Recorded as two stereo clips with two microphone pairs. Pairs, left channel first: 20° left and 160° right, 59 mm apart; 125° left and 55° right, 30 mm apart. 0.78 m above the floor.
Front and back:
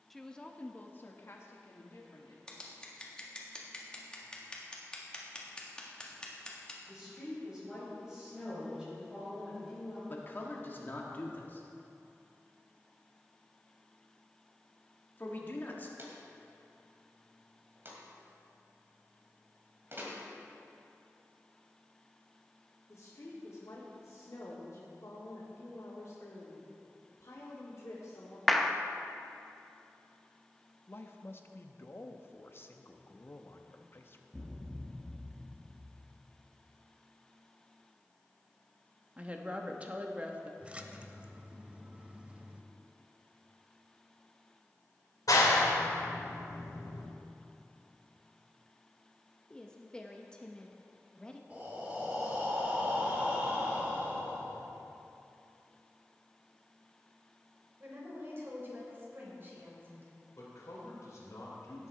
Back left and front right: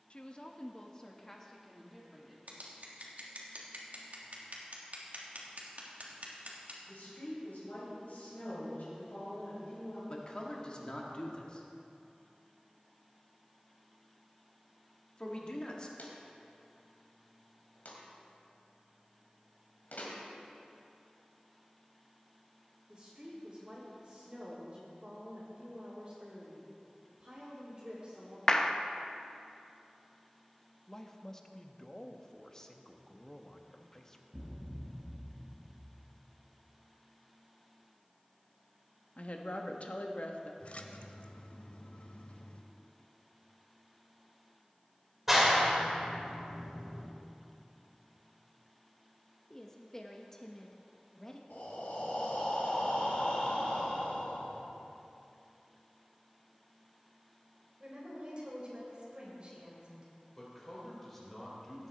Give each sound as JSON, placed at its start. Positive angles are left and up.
{"t": 0.1, "sound": "a woman speaking", "azimuth_deg": 105, "distance_m": 0.8}
{"t": 2.5, "sound": "scissors", "azimuth_deg": -50, "distance_m": 1.6}
{"t": 6.9, "sound": "a woman speaking", "azimuth_deg": 125, "distance_m": 4.0}
{"t": 10.1, "sound": "a man speaking", "azimuth_deg": 75, "distance_m": 1.6}
{"t": 16.0, "sound": "a drawer", "azimuth_deg": 150, "distance_m": 2.5}
{"t": 22.9, "sound": "a woman speaking", "azimuth_deg": 5, "distance_m": 2.5}
{"t": 28.5, "sound": "a clap", "azimuth_deg": 105, "distance_m": 0.7}
{"t": 30.9, "sound": "a man speaking", "azimuth_deg": 60, "distance_m": 0.8}
{"t": 34.3, "sound": "a thud", "azimuth_deg": -80, "distance_m": 3.5}
{"t": 39.2, "sound": "a woman speaking", "azimuth_deg": 135, "distance_m": 1.0}
{"t": 40.6, "sound": "a splash", "azimuth_deg": 135, "distance_m": 0.7}
{"t": 45.3, "sound": "a clap", "azimuth_deg": 25, "distance_m": 2.0}
{"t": 49.5, "sound": "a woman speaking", "azimuth_deg": 75, "distance_m": 0.8}
{"t": 51.5, "sound": "breathing", "azimuth_deg": 135, "distance_m": 3.0}
{"t": 57.8, "sound": "a woman speaking", "azimuth_deg": -105, "distance_m": 3.0}
{"t": 60.4, "sound": "a man speaking", "azimuth_deg": 50, "distance_m": 3.5}